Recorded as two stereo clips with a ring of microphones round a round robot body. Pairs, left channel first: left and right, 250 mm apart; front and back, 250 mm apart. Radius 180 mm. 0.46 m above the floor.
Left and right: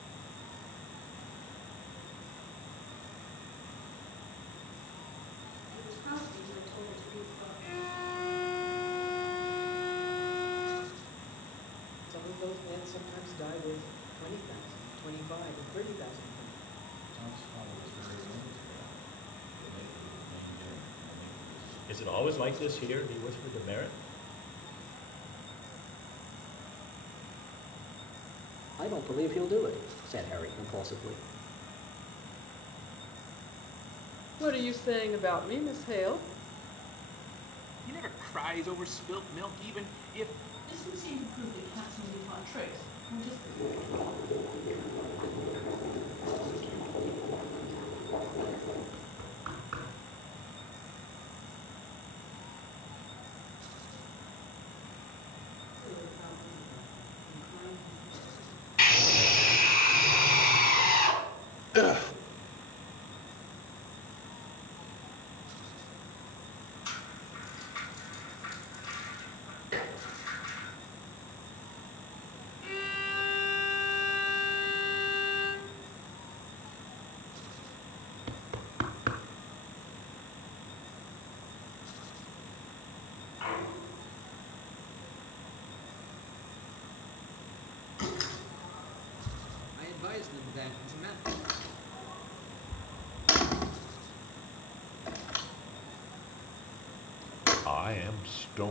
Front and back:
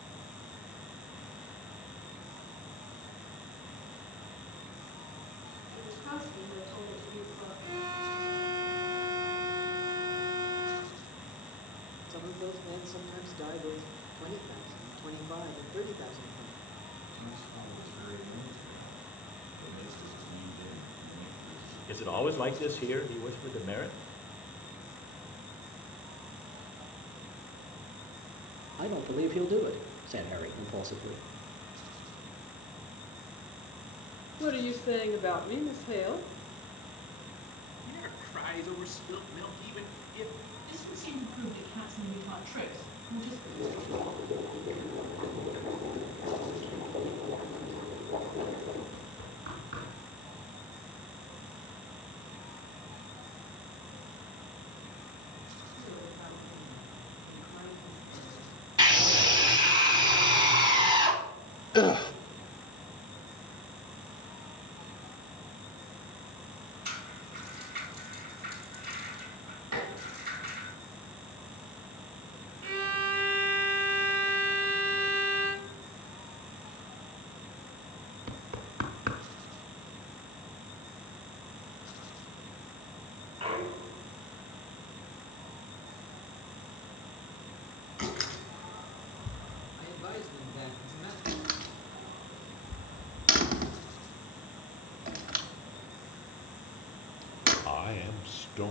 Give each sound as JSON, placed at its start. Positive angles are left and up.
{"t": 5.7, "sound": "a woman speaking", "azimuth_deg": -140, "distance_m": 3.5}
{"t": 7.6, "sound": "a violin", "azimuth_deg": 115, "distance_m": 0.7}
{"t": 12.1, "sound": "a man speaking", "azimuth_deg": 110, "distance_m": 1.6}
{"t": 17.1, "sound": "a man speaking", "azimuth_deg": -170, "distance_m": 3.0}
{"t": 21.9, "sound": "a man speaking", "azimuth_deg": 75, "distance_m": 1.1}
{"t": 28.8, "sound": "a man speaking", "azimuth_deg": 155, "distance_m": 0.8}
{"t": 34.4, "sound": "a woman speaking", "azimuth_deg": 30, "distance_m": 0.7}
{"t": 37.9, "sound": "a man speaking", "azimuth_deg": 0, "distance_m": 0.9}
{"t": 40.7, "sound": "a woman speaking", "azimuth_deg": -175, "distance_m": 2.5}
{"t": 43.5, "sound": "boiling", "azimuth_deg": 115, "distance_m": 4.5}
{"t": 48.9, "sound": "knocking", "azimuth_deg": -120, "distance_m": 5.0}
{"t": 55.8, "sound": "a woman speaking", "azimuth_deg": 110, "distance_m": 4.0}
{"t": 58.8, "sound": "a scream", "azimuth_deg": 110, "distance_m": 3.5}
{"t": 61.7, "sound": "a gasp", "azimuth_deg": 70, "distance_m": 0.6}
{"t": 66.8, "sound": "a rattle", "azimuth_deg": 135, "distance_m": 3.5}
{"t": 69.7, "sound": "dishes clattering", "azimuth_deg": -150, "distance_m": 3.0}
{"t": 72.6, "sound": "a violin", "azimuth_deg": 145, "distance_m": 0.8}
{"t": 78.3, "sound": "knocking", "azimuth_deg": -130, "distance_m": 0.7}
{"t": 83.4, "sound": "a clunk", "azimuth_deg": 115, "distance_m": 1.7}
{"t": 88.0, "sound": "a door slam", "azimuth_deg": 85, "distance_m": 4.5}
{"t": 89.8, "sound": "a man speaking", "azimuth_deg": -65, "distance_m": 1.1}
{"t": 91.2, "sound": "a door slam", "azimuth_deg": 165, "distance_m": 0.9}
{"t": 97.7, "sound": "a man speaking", "azimuth_deg": 10, "distance_m": 0.7}